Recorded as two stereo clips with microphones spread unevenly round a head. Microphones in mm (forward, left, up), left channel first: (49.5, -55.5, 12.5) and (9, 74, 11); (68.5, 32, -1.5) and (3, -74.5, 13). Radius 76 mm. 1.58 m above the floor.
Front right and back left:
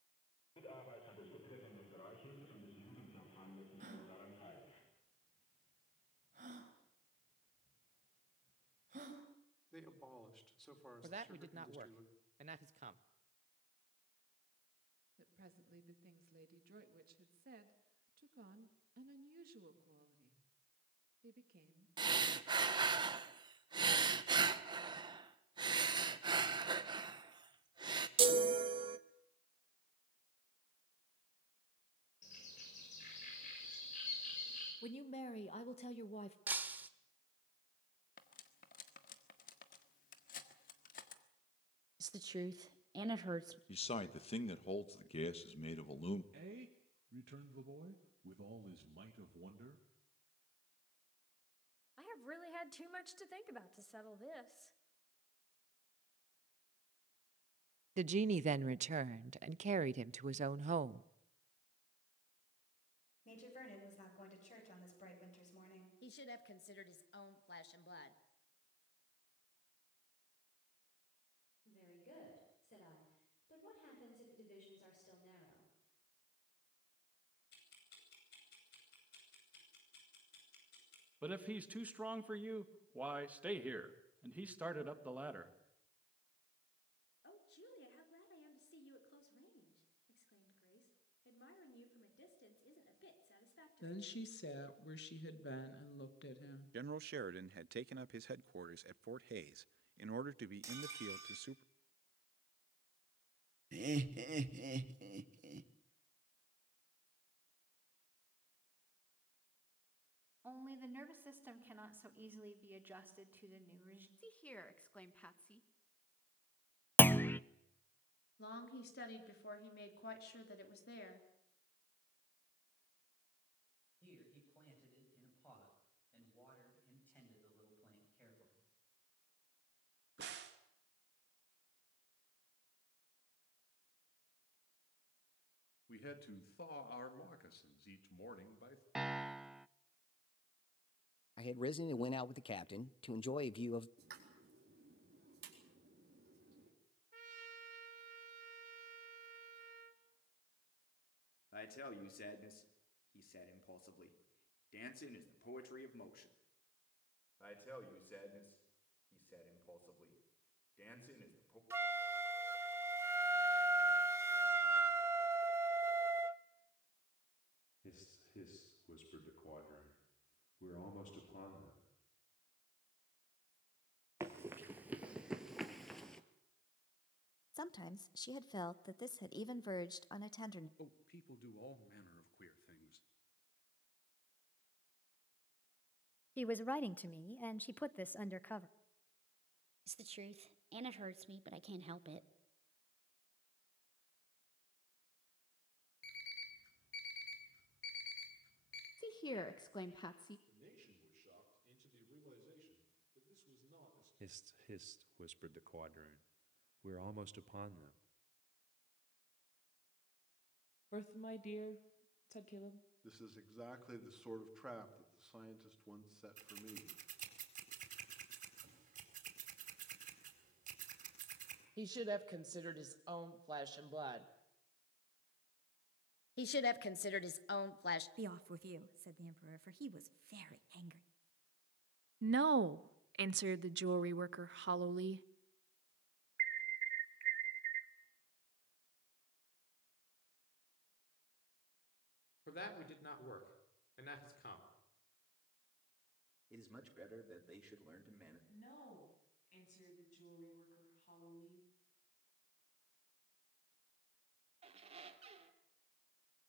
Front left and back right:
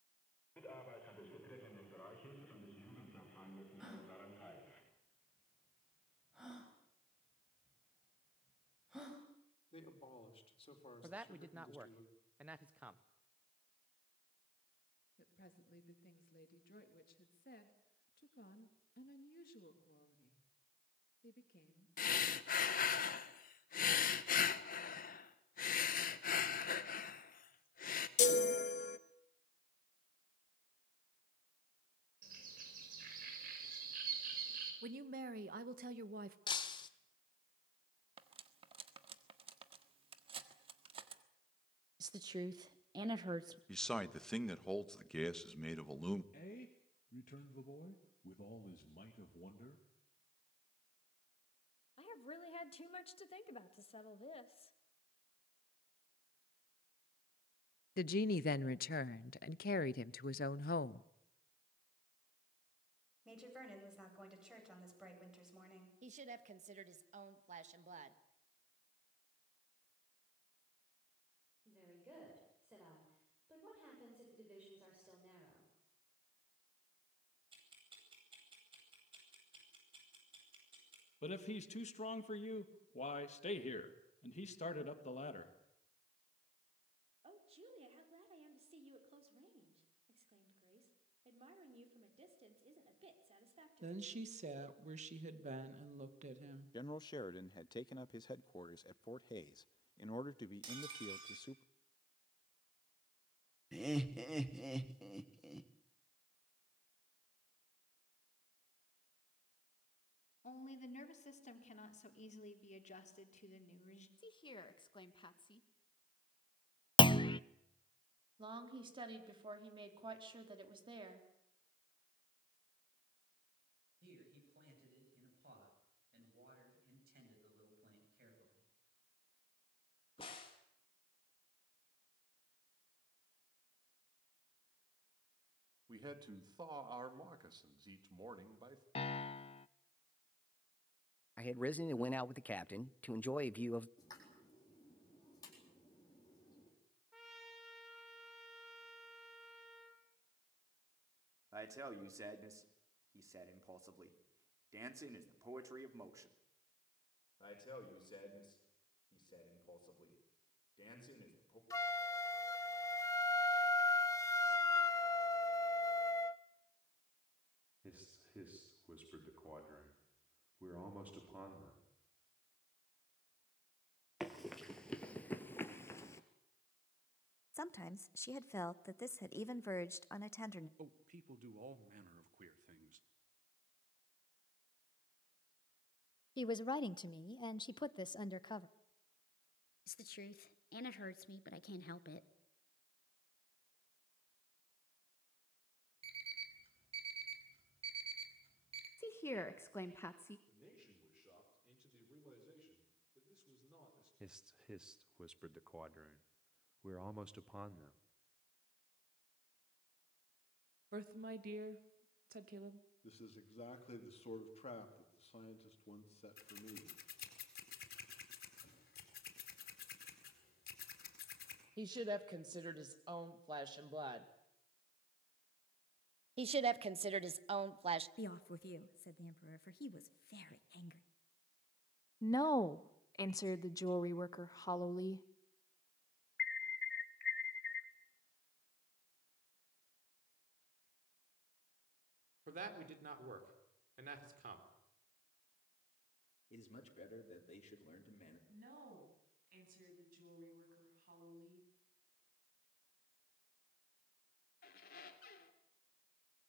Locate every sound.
0.6 s a man speaking: 20° right, 7 m; by 4.8 s 25° right, 10.5 m
3.8 s a gasp: 155° left, 4.5 m
9.7 s a man speaking: 15° left, 4.5 m
11.0 s a man speaking: 155° left, 1.0 m
15.2 s a woman speaking: 90° left, 3 m
22.0 s breathing: 50° left, 1.4 m
28.2 s a chime: 70° left, 1.0 m
32.2 s a bird: 120° right, 7 m
34.8 s a woman speaking: 125° right, 1.5 m
36.5 s breaking glass: 40° left, 1.4 m
38.2 s cutlery clinking: 90° right, 1.6 m
42.0 s a woman speaking: 175° left, 1.1 m
43.7 s a man speaking: 30° right, 1.3 m
46.3 s a man speaking: 105° left, 1.7 m
52.0 s a woman speaking: 15° left, 2.0 m
58.0 s a woman speaking: 70° left, 0.7 m
63.2 s a woman speaking: 35° right, 9.5 m
66.0 s a woman speaking: 100° right, 1.7 m
71.7 s a woman speaking: 45° right, 8 m
77.5 s ticking: 75° right, 9 m
81.2 s a man speaking: 30° left, 2.5 m
87.2 s a woman speaking: 85° right, 4.5 m
93.8 s a woman speaking: 90° right, 1.9 m
96.7 s a man speaking: 120° left, 0.5 m
100.6 s dishes clattering: straight behind, 2.5 m
103.7 s laughter: 150° left, 1.2 m
110.4 s a woman speaking: 30° left, 3.5 m
114.2 s a woman speaking: 10° left, 2.5 m
117.0 s a clunk: 5° left, 0.5 m
118.4 s a woman speaking: 70° right, 4 m
124.0 s a man speaking: 155° right, 9.5 m
130.2 s a crack: 120° left, 2.5 m
135.9 s a man speaking: 65° right, 2.5 m
138.9 s a piano: 20° left, 0.7 m
141.4 s a man speaking: 20° right, 0.5 m
144.0 s a pop: 125° left, 4 m
147.1 s a trumpet: 150° left, 2.5 m
151.5 s a man speaking: 55° right, 3 m
157.4 s a man speaking: 5° left, 5 m
161.7 s a flute: 85° left, 0.9 m
167.8 s a man speaking: 45° right, 4.5 m
174.2 s running footsteps: 160° left, 1.7 m; by 176.2 s 5° left, 1.7 m
177.5 s a woman speaking: 10° right, 1.1 m
180.8 s a man speaking: 100° right, 1.6 m
186.4 s a woman speaking: 5° left, 0.9 m
189.9 s a woman speaking: 60° left, 1.3 m
196.0 s an alarm clock: 85° right, 4.5 m
199.0 s a woman speaking: 15° right, 1.4 m
200.5 s a man speaking: 155° left, 5.5 m
204.2 s a man speaking: 155° left, 0.8 m
210.9 s a woman speaking: 120° right, 2.5 m
213.0 s a man speaking: 20° left, 3.5 m
216.4 s scissors: 85° left, 4 m
221.8 s a woman speaking: 175° left, 1.7 m
226.4 s a woman speaking: 80° right, 1.1 m
228.2 s a woman speaking: 95° left, 1.1 m
232.2 s a woman speaking: 130° left, 0.7 m
236.4 s an alarm: 85° left, 1.8 m
242.5 s a man speaking: 110° right, 4 m
246.5 s a man speaking: 25° left, 3.5 m
248.5 s a woman speaking: 120° right, 9.5 m
254.6 s a squeak: 65° left, 2.5 m